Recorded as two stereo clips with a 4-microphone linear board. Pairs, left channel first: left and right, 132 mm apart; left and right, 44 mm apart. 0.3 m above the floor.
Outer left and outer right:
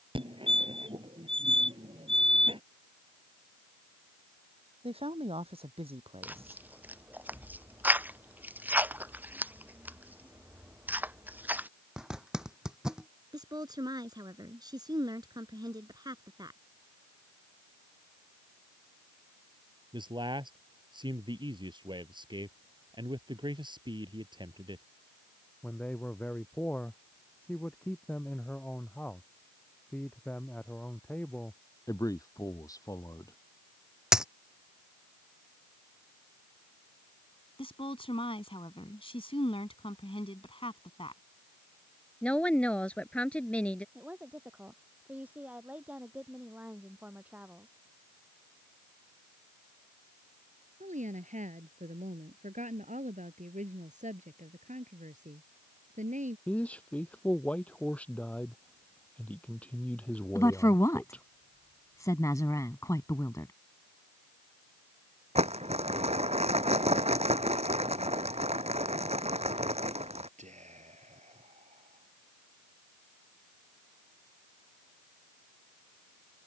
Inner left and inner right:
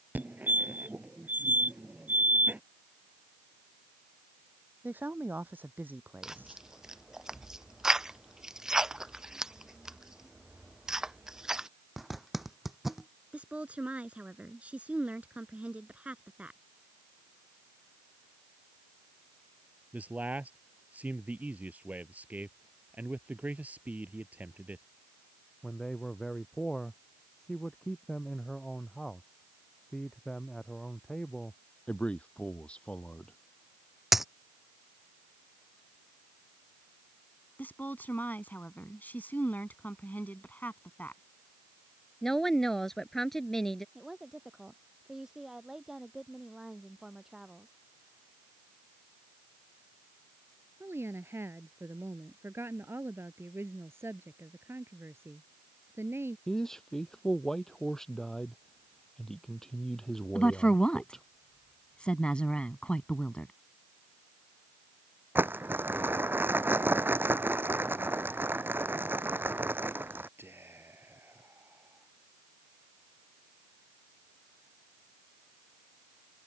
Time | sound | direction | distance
0.1 | a fire alarm | 40° right (ahead or behind) | ?
4.8 | a woman speaking | 45° right (ahead or behind) | ?
6.2 | tearing paper | 15° right (ahead or behind) | ?
12.0 | a zipper | 5° right (ahead or behind) | ?
13.3 | a woman speaking | 30° right (ahead or behind) | ?
19.9 | a man speaking | 35° right (ahead or behind) | ?
25.6 | a man speaking | 10° left (ahead or behind) | ?
31.9 | a man speaking | 25° left (ahead or behind) | ?
34.1 | a dropped coin | 5° right (ahead or behind) | ?
37.6 | a woman speaking | 45° left (ahead or behind) | ?
42.2 | a woman speaking | 10° left (ahead or behind) | ?
44.0 | a woman speaking | 10° right (ahead or behind) | ?
50.8 | a woman speaking | 70° right (ahead or behind) | ?
56.5 | a man speaking | 10° left (ahead or behind) | ?
60.4 | a woman speaking | 25° left (ahead or behind) | ?
65.3 | crumpling | 55° right (ahead or behind) | ?
70.4 | whispering | 65° right (ahead or behind) | ?